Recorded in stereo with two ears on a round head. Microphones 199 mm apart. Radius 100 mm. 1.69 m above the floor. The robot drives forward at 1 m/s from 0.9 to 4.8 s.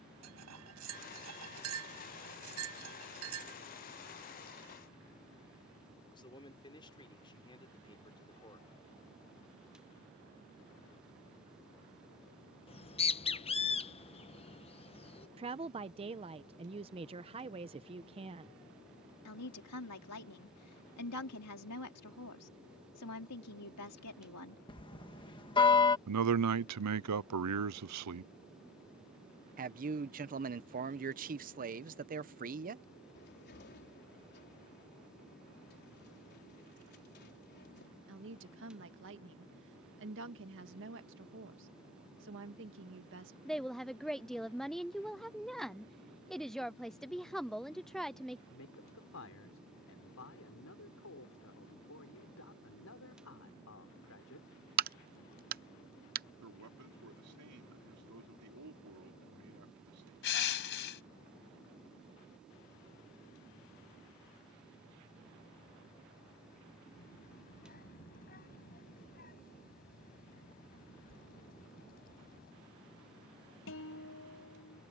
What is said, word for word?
As the woman finished reading, she handed the paper to the coroner. Travel by daylight and use major highways if you can. I'll need to come like lightning, and Duncan has no extra horse, so I'm thinking you'd best get me one. Another night to make up arrears of sleep. Have you gentlemen informed your chief slaves that they are free yet? I'll need to come like lightning, and Duncan has no extra horse, so I'm thinking you'd best... They will have a great deal of money, and you will have none. It is your place to be humble and to try to make... Make up the fires and buy another coal scuttle before you drop another pie bomb, Cratchit. Her weapons were the same as those of the old world made after the same.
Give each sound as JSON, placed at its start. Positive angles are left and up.
{"t": 0.2, "sound": "cutlery clinking", "side_deg": -80}
{"t": 6.1, "sound": "a man speaking", "side_deg": 20}
{"t": 12.7, "sound": "a bird", "side_deg": 25}
{"t": 15.4, "sound": "a woman speaking", "side_deg": -25}
{"t": 19.2, "sound": "a woman speaking", "side_deg": 85}
{"t": 24.7, "sound": "a bell", "side_deg": 20}
{"t": 26.1, "sound": "a man speaking", "side_deg": -80}
{"t": 29.6, "sound": "a man speaking", "side_deg": -40}
{"t": 33.1, "sound": "a cupboard door", "side_deg": 50}
{"t": 38.1, "sound": "a woman speaking", "side_deg": -60}
{"t": 43.5, "sound": "a woman speaking", "side_deg": 0}
{"t": 48.5, "sound": "a man speaking", "side_deg": 70}
{"t": 54.8, "sound": "a crack", "side_deg": -40}
{"t": 56.4, "sound": "a man speaking", "side_deg": -90}
{"t": 60.2, "sound": "crushing", "side_deg": 55}
{"t": 66.9, "sound": "a child speaking", "side_deg": 40}
{"t": 73.7, "sound": "a guitar", "side_deg": 65}